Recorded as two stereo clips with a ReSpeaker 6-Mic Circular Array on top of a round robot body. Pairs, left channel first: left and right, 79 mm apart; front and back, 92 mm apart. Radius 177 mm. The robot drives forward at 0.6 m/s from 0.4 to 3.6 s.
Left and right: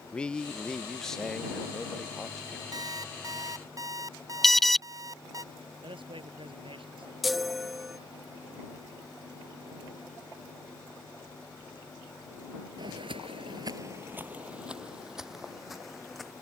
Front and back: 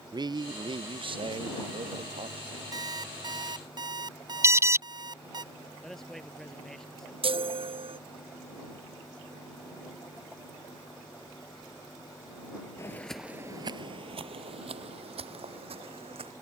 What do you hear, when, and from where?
0.1 s a man speaking: 165° left; by 2.6 s 175° left
2.7 s an alarm clock: 135° right; by 5.4 s 140° right
4.4 s an alarm: 175° left
5.8 s a man speaking: 85° right
7.2 s a chime: straight behind
12.8 s footsteps: 60° right; by 16.3 s straight behind